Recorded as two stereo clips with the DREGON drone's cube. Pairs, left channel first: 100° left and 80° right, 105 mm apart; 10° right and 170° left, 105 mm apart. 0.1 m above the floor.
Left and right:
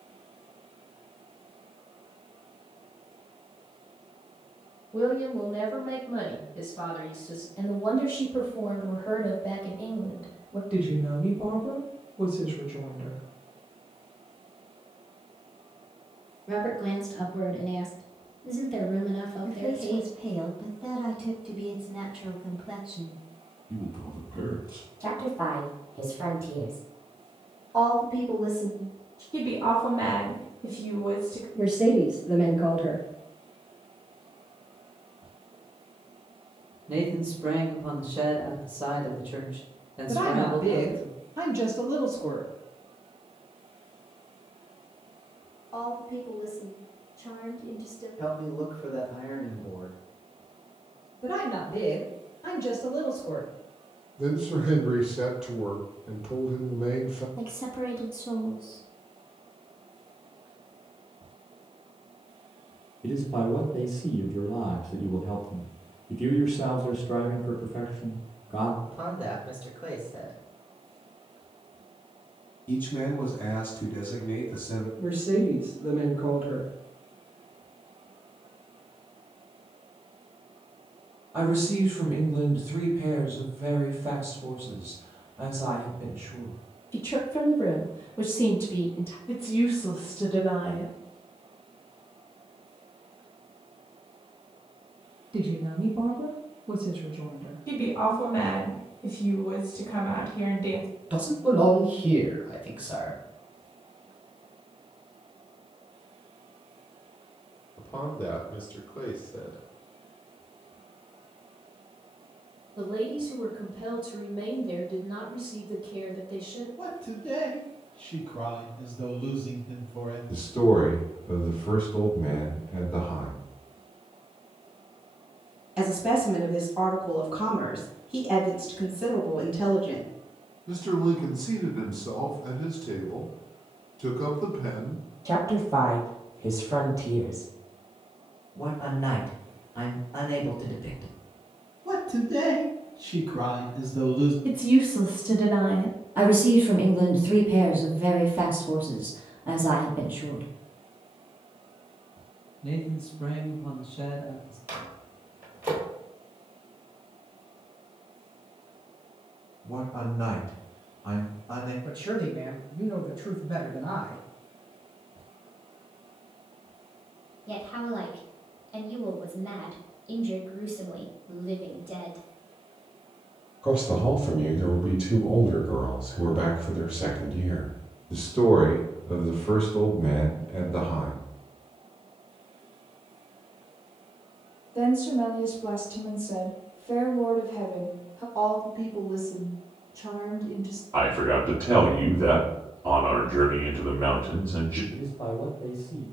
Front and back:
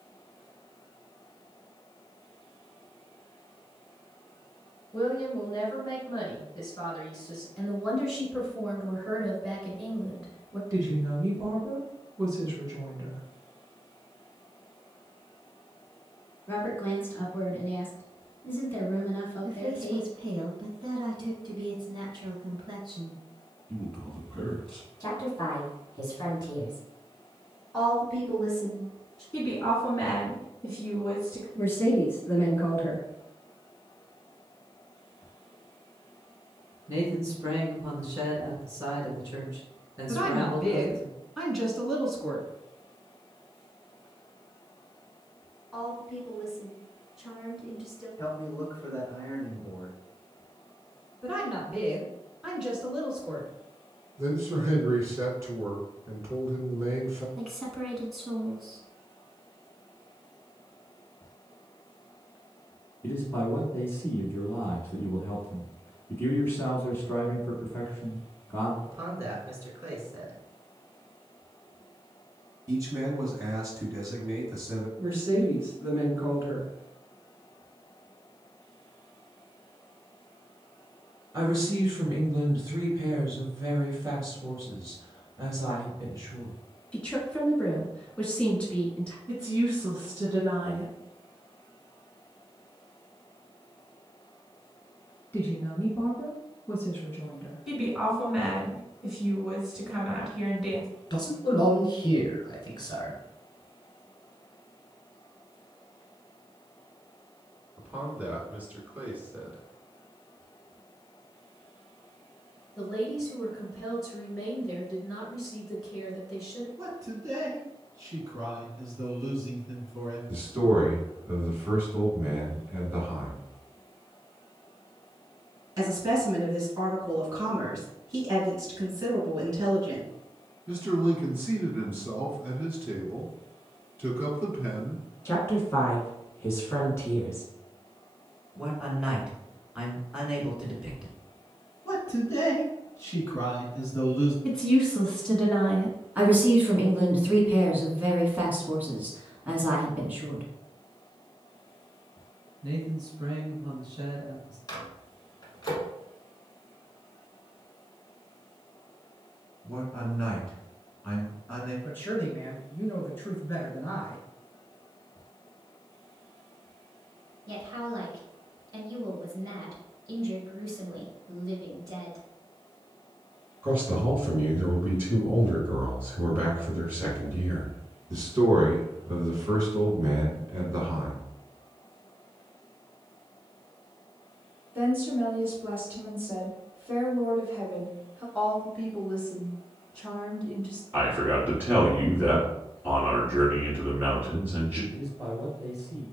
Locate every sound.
4.9 s a woman speaking: 15° right, 1.8 m
7.6 s a woman speaking: 85° left, 1.6 m
10.7 s a woman speaking: 150° right, 1.7 m
16.5 s a woman speaking: 20° left, 1.1 m
19.4 s a woman speaking: 160° right, 1.6 m
23.7 s a man speaking: 80° right, 1.1 m
25.0 s a woman speaking: 35° right, 1.8 m
27.7 s a woman speaking: 95° right, 1.5 m
29.3 s a woman speaking: 60° right, 1.7 m
31.6 s a woman speaking: 15° right, 1.1 m
36.9 s a man speaking: 145° right, 1.7 m
40.1 s a woman speaking: 100° right, 1.2 m
45.7 s a woman speaking: 85° left, 1.3 m
48.2 s a man speaking: 15° left, 1.2 m
51.2 s a woman speaking: 95° left, 1.3 m
54.2 s a man speaking: 160° right, 1.3 m
57.4 s a woman speaking: 100° right, 1.1 m
63.0 s a man speaking: 20° left, 1.1 m
68.8 s a man speaking: 150° right, 1.3 m
72.7 s a man speaking: 155° left, 1.5 m
75.0 s a woman speaking: 140° right, 1.6 m
81.3 s a woman speaking: 140° right, 1.9 m
86.9 s a woman speaking: 60° left, 1.2 m
89.3 s a woman speaking: 160° right, 1.6 m
95.3 s a woman speaking: 80° right, 1.7 m
97.7 s a woman speaking: 90° left, 1.6 m
101.1 s a man speaking: 5° right, 1.3 m
107.8 s a man speaking: 125° left, 1.1 m
112.8 s a woman speaking: 100° right, 1.8 m
116.8 s a man speaking: 170° left, 1.4 m
120.3 s a man speaking: 150° left, 1.2 m
125.8 s a woman speaking: 155° right, 2.0 m
130.7 s a man speaking: 120° right, 1.9 m
135.2 s a woman speaking: 55° right, 1.3 m
138.6 s a man speaking: 95° left, 1.2 m
141.8 s a man speaking: 65° right, 1.6 m
144.4 s a woman speaking: 85° right, 1.1 m
146.2 s a woman speaking: 130° right, 1.2 m
152.6 s a man speaking: straight behind, 1.4 m
154.7 s a microwave: 25° right, 1.2 m
159.6 s a man speaking: 85° right, 1.9 m
161.8 s a man speaking: 75° right, 1.5 m
167.5 s a woman speaking: 145° right, 1.9 m
173.6 s a man speaking: 150° right, 1.7 m
178.1 s a man speaking: straight behind, 1.3 m
184.8 s a woman speaking: 135° right, 1.9 m
188.3 s a woman speaking: 80° right, 1.3 m
190.9 s a man speaking: 125° right, 1.6 m
194.9 s a man speaking: 105° left, 1.3 m